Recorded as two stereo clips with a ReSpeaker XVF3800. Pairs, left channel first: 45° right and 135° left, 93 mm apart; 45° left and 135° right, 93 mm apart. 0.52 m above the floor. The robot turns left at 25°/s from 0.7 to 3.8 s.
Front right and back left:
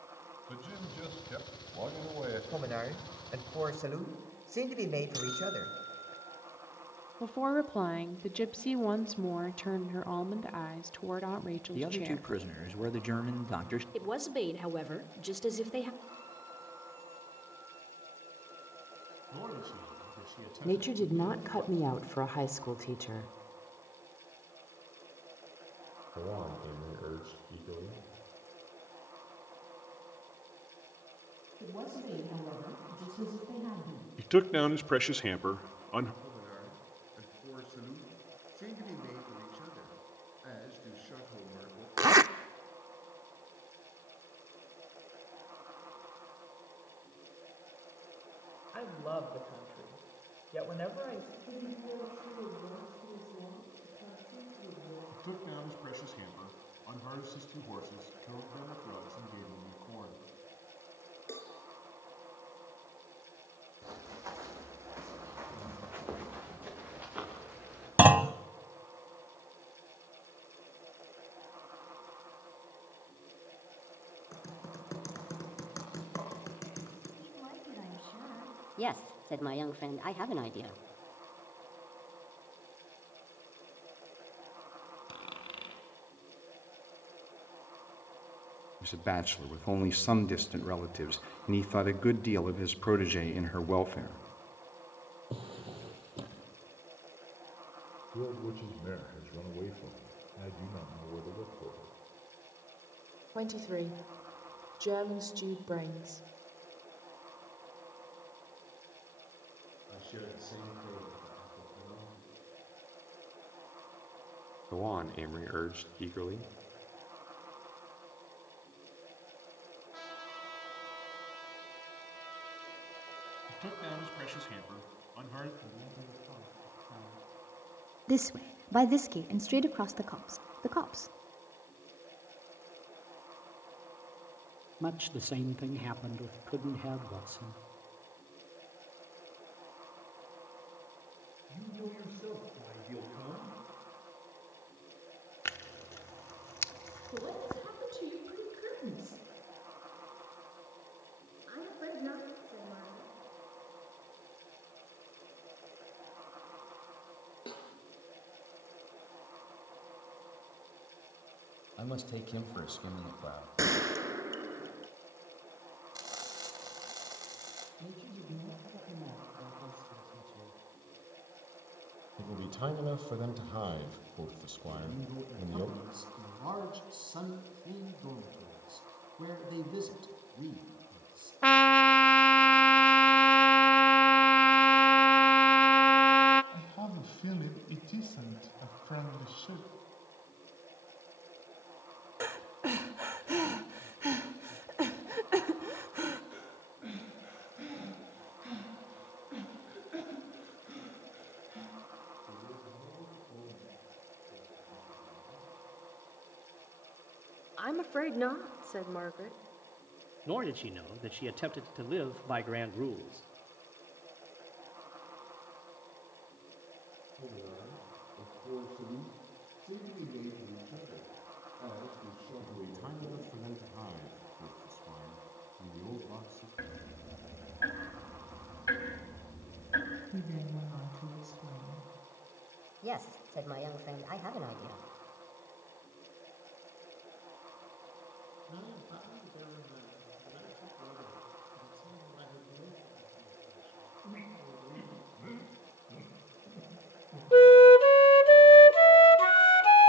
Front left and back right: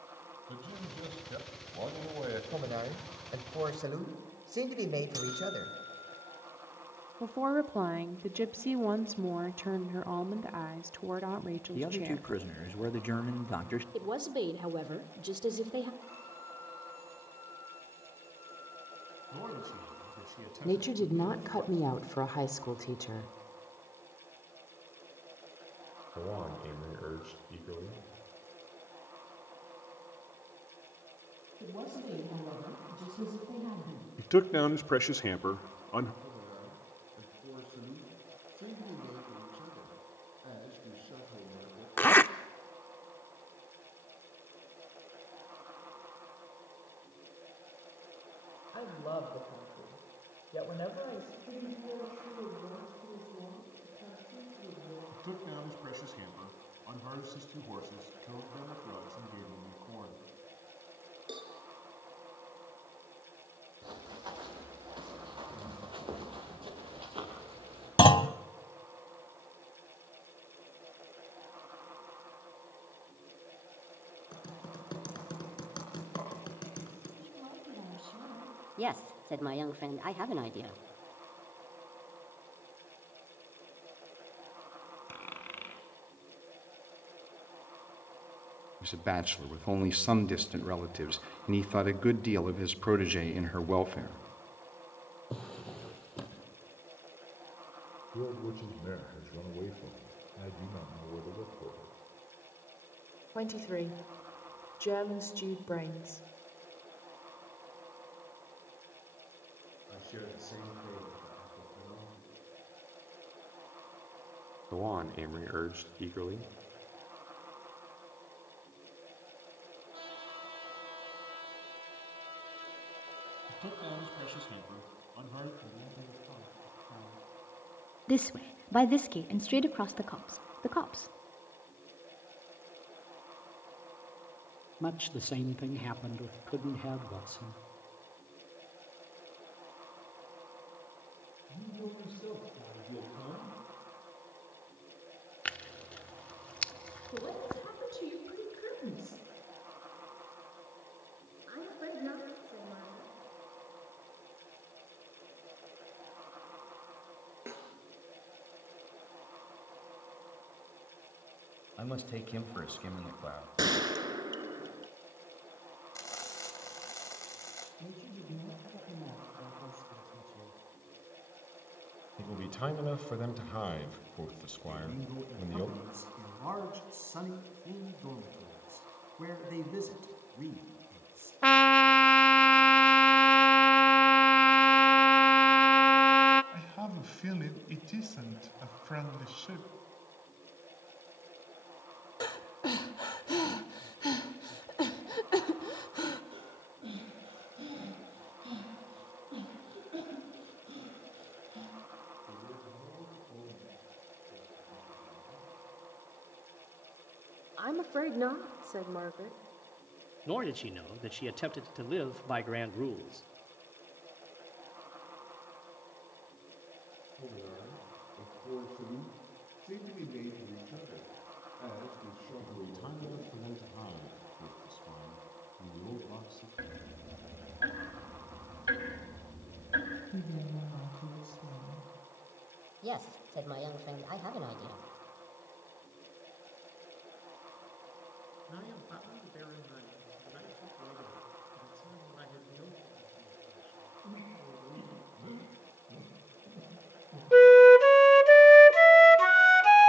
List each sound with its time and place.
0.5 s a man speaking: 140° right, 3 m; by 2.4 s 175° left, 3 m
2.5 s a man speaking: 140° right, 2 m; by 6.1 s 175° right, 2 m
5.1 s a buzzer: straight behind, 7.5 m
7.2 s a woman speaking: 110° right, 0.7 m
11.7 s a man speaking: 20° left, 0.8 m
13.9 s a woman speaking: 135° right, 1.2 m
16.0 s a violin: 95° left, 8 m
19.3 s a man speaking: 175° left, 4 m
20.6 s a woman speaking: 5° left, 1.1 m
26.1 s a man speaking: 130° left, 2.5 m
31.6 s a woman speaking: 165° right, 4.5 m
34.2 s a man speaking: 35° left, 0.7 m
36.2 s a man speaking: 135° right, 5.5 m
42.0 s a zipper: 105° left, 0.7 m
48.7 s a woman speaking: 30° left, 2.5 m
51.4 s a woman speaking: 35° right, 9.5 m
55.1 s a man speaking: 90° right, 4 m
61.3 s a cowbell: 105° right, 4 m
63.8 s running footsteps: 175° right, 7 m; by 67.9 s 145° right, 8 m
68.0 s a clunk: 65° left, 0.6 m
74.3 s typing on a keyboard: 10° left, 5 m
77.2 s a woman speaking: 120° right, 4.5 m
78.8 s a woman speaking: 95° right, 0.8 m
85.1 s a dropped coin: 20° right, 2.5 m
88.8 s a man speaking: 80° right, 0.9 m
95.3 s a drawer: 125° left, 3.5 m
98.1 s a man speaking: 5° left, 1.8 m
103.3 s a woman speaking: 100° left, 1.9 m
109.9 s a man speaking: 5° right, 7 m
114.7 s a man speaking: 105° right, 1.2 m
119.9 s a trumpet: 135° right, 7 m
123.5 s a man speaking: 140° right, 3 m
125.6 s a man speaking: 85° left, 4 m
128.1 s a woman speaking: 105° left, 0.7 m
134.8 s a man speaking: 95° left, 1.1 m
141.5 s a man speaking: 70° left, 9 m
145.4 s tearing paper: 15° right, 0.9 m
147.1 s a woman speaking: 90° left, 6.5 m
151.5 s a woman speaking: straight behind, 7.5 m
157.5 s a snare drum: 75° right, 4 m
161.8 s a man speaking: 25° right, 1.9 m
163.6 s a gunshot: 175° right, 1.0 m
165.9 s frying: 95° left, 3 m
167.8 s a woman speaking: 100° left, 9.5 m
172.2 s a man speaking: 120° left, 2.0 m
174.7 s a man speaking: 160° left, 4 m
181.4 s a trumpet: straight ahead, 0.6 m
186.5 s a man speaking: 50° right, 2.5 m
192.2 s breathing: 75° left, 0.9 m
196.3 s breathing: 150° right, 9.5 m
202.3 s a man speaking: 35° right, 9 m
207.6 s a woman speaking: 120° right, 0.9 m
210.3 s a man speaking: 120° left, 0.7 m
217.2 s a man speaking: 105° left, 8 m
222.4 s a man speaking: 75° left, 4 m
226.6 s ticking: 95° right, 4 m
230.1 s a woman speaking: 45° left, 4 m
232.8 s a woman speaking: 170° right, 2 m
238.5 s a man speaking: 125° left, 6.5 m
244.0 s a squeak: 125° right, 7.5 m
247.3 s a flute: 40° right, 0.5 m